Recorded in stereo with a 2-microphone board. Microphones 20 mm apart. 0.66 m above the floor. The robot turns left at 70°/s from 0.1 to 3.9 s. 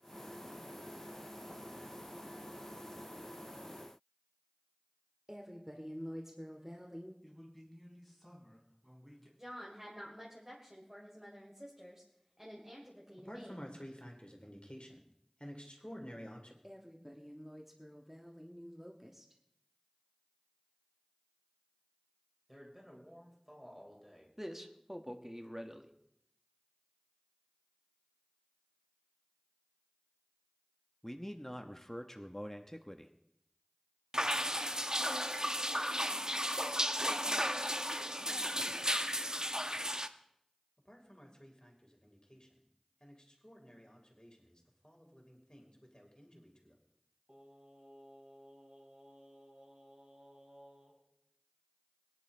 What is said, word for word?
Everybody in Lloydsboro Valley. It will be nearly summer when we get... John had not much affection for his mother and sisters, and an antipathy to me. Apart from our three factors of vindication, an extraordinary object... Everybody in Lloydsboro Valley knew Locust. There had been a warm thaw all day. This Popo gave readily. We need not refer to remote antiquity. Apart from our three factors of indication, an extraordinary observation is the fall of living things without injury to them. Oh.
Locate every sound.
5.3 s a woman speaking: 25° right (ahead or behind), 1.5 m
7.2 s a man speaking: centre (ahead or behind), 4.5 m
9.4 s a woman speaking: 20° right (ahead or behind), 2.5 m
13.2 s a man speaking: 70° left (ahead or behind), 2.5 m
16.6 s a woman speaking: 15° right (ahead or behind), 1.4 m
22.5 s a man speaking: 10° right (ahead or behind), 3.5 m
24.4 s a man speaking: 25° right (ahead or behind), 1.1 m
31.0 s a man speaking: 15° left (ahead or behind), 0.7 m
34.1 s dripping: 40° right (ahead or behind), 0.6 m
40.8 s a man speaking: 45° left (ahead or behind), 3 m
47.3 s singing: 60° right (ahead or behind), 4 m